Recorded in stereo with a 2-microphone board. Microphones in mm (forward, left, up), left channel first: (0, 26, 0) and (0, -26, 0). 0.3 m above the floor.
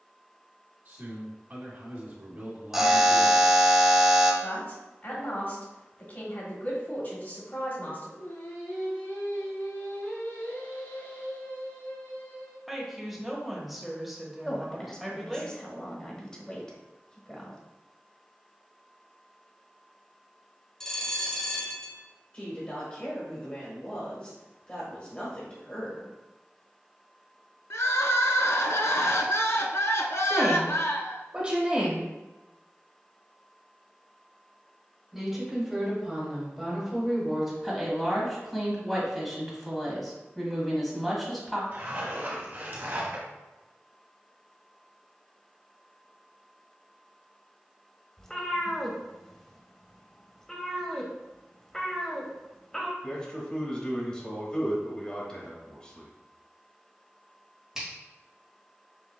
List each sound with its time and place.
0.8 s a man speaking: 40° right (ahead or behind), 1.9 m
2.7 s a buzzer: 5° right (ahead or behind), 0.8 m
4.4 s a man speaking: 40° left (ahead or behind), 1.3 m
8.2 s singing: 60° left (ahead or behind), 1.6 m
12.7 s a woman speaking: 5° right (ahead or behind), 0.9 m
14.4 s a woman speaking: 15° left (ahead or behind), 1.0 m
20.8 s a bell: 15° left (ahead or behind), 0.7 m
22.3 s a woman speaking: 25° left (ahead or behind), 1.3 m
27.7 s crying: 70° left (ahead or behind), 0.6 m
30.2 s a woman speaking: 20° right (ahead or behind), 1.6 m
35.1 s a woman speaking: 5° right (ahead or behind), 1.6 m
37.6 s a woman speaking: centre (ahead or behind), 1.6 m
41.7 s a zipper: 40° right (ahead or behind), 1.6 m
48.2 s a cat meowing: 10° left (ahead or behind), 0.7 m
53.0 s a man speaking: 15° left (ahead or behind), 1.2 m
57.8 s a finger snap: 10° right (ahead or behind), 1.4 m